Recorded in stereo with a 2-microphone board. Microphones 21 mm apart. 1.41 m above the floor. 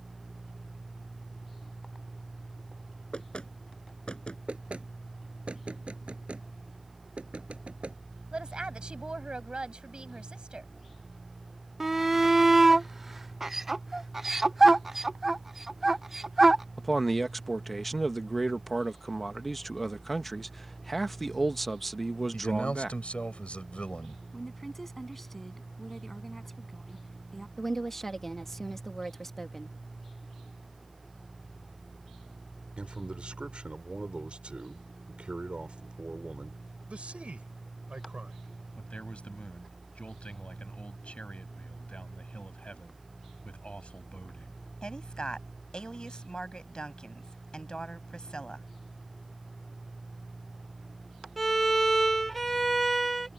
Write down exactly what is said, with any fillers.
Let us add that she bore her a grudge for being her sister. Upon the exportation of the greater part of commodities to other countries, half the old subsidy was he drawn back. He denounced himself as a villain. When the princess understood whither the Argonauts were going, they... The window was shut again as soon as the words were spoken. And from the description of one of those two who carried off the poor woman... The sea, I cried. But there was the moon, jolting like an old chariot wheel down the hill of heaven, with awful boding. Hetty Scott, alias Margaret Duncans, and daughter Priscilla.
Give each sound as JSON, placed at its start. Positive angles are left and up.
{"t": 3.1, "sound": "knocking", "side_deg": 55}
{"t": 4.5, "sound": "knocking", "side_deg": -70}
{"t": 8.3, "sound": "a woman speaking", "side_deg": -50}
{"t": 11.8, "sound": "a shout", "side_deg": -15}
{"t": 16.8, "sound": "a man speaking", "side_deg": 5}
{"t": 22.3, "sound": "a man speaking", "side_deg": 75}
{"t": 24.3, "sound": "a woman speaking", "side_deg": 10}
{"t": 27.6, "sound": "a woman speaking", "side_deg": 15}
{"t": 32.8, "sound": "a man speaking", "side_deg": -60}
{"t": 36.9, "sound": "a man speaking", "side_deg": -80}
{"t": 38.8, "sound": "a man speaking", "side_deg": 75}
{"t": 44.8, "sound": "a woman speaking", "side_deg": 40}
{"t": 51.4, "sound": "a violin", "side_deg": 10}